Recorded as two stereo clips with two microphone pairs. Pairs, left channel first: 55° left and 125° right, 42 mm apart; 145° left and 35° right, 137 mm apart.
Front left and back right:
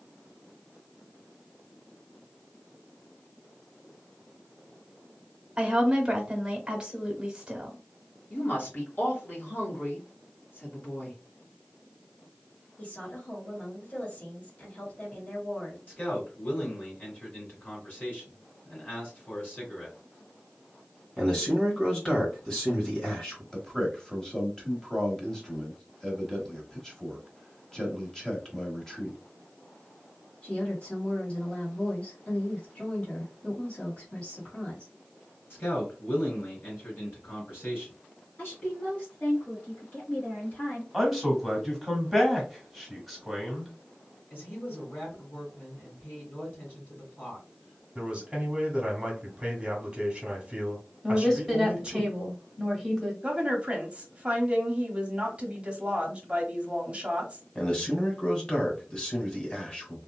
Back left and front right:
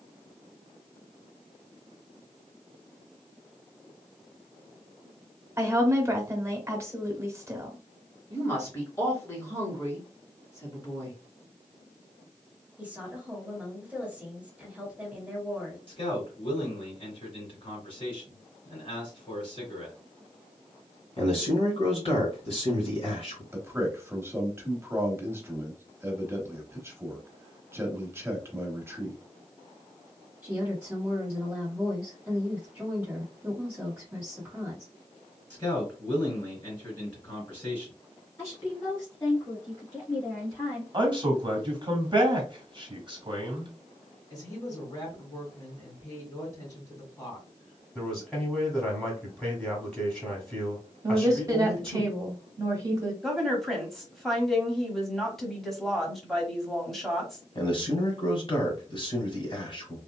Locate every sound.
5.6 s a woman speaking: 80° right, 1.1 m
8.3 s a woman speaking: 80° left, 2.5 m
12.8 s a woman speaking: 40° left, 1.7 m
15.9 s a man speaking: 105° left, 2 m
21.2 s a man speaking: 125° left, 2.5 m
23.5 s a man speaking: straight ahead, 1.0 m
30.4 s a woman speaking: 35° left, 1.5 m
35.5 s a man speaking: 90° left, 2.5 m
38.4 s a woman speaking: 80° left, 1.8 m
40.9 s a man speaking: 35° right, 1.4 m
44.3 s a woman speaking: 90° left, 2.5 m
48.0 s a man speaking: 140° right, 1.2 m
51.0 s a woman speaking: 30° right, 1.4 m
53.2 s a woman speaking: 130° right, 1.0 m
57.5 s a man speaking: 115° left, 1.4 m